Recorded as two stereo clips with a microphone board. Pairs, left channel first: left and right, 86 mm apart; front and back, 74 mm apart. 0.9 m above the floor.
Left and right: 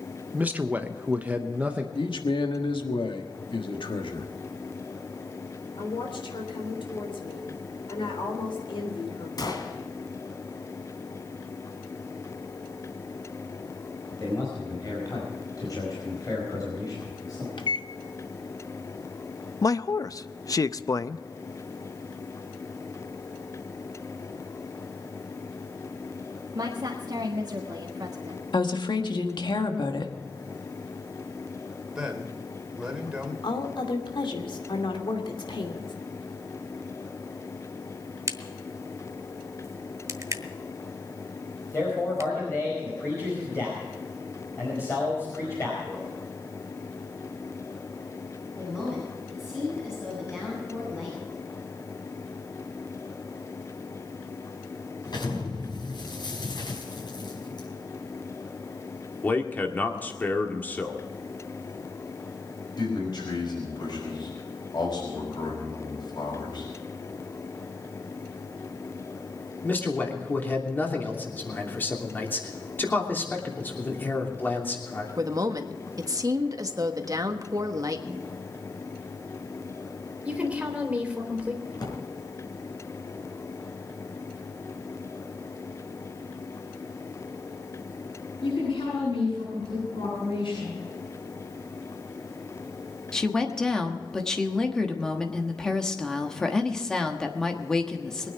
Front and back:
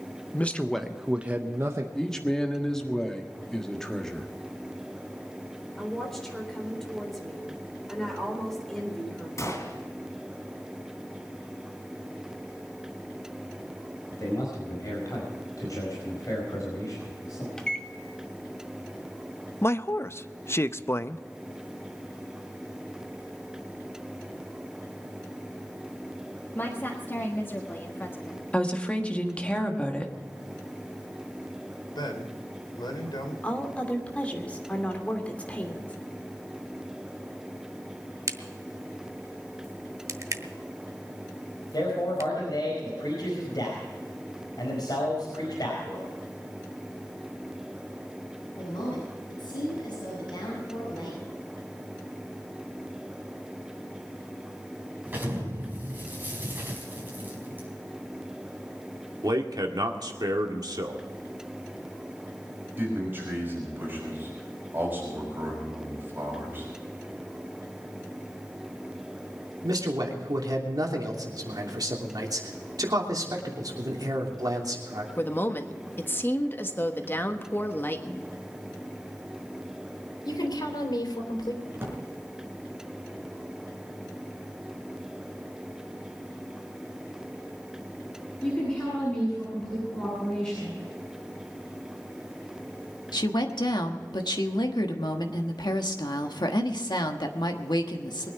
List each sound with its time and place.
0.3 s a man speaking: 40° right, 1.0 m; by 1.9 s 160° right, 1.2 m
1.9 s a man speaking: 85° left, 1.5 m
5.8 s a woman speaking: 90° left, 4 m
9.4 s a gunshot: 50° left, 3 m
14.1 s a man speaking: 45° left, 5 m
17.6 s a microwave: 80° left, 0.9 m
19.6 s a man speaking: 50° left, 0.5 m
26.6 s a woman speaking: 55° right, 1.6 m
28.5 s a woman speaking: 75° left, 1.7 m
31.9 s a man speaking: 10° right, 3 m
33.4 s a woman speaking: 75° left, 2.5 m
38.3 s a crack: 140° right, 1.0 m
41.7 s a man speaking: 30° left, 4.5 m
48.6 s a woman speaking: 25° left, 7.5 m
55.0 s an explosion: 115° left, 5 m
59.2 s a man speaking: 155° left, 1.8 m
62.8 s a man speaking: 120° left, 6 m
69.6 s a man speaking: 155° left, 3 m
75.2 s a woman speaking: 55° right, 1.4 m
80.2 s a woman speaking: 15° right, 3.5 m
81.7 s a drawer: 120° left, 4 m
88.4 s a woman speaking: 80° left, 7.5 m
93.1 s a woman speaking: 5° left, 1.2 m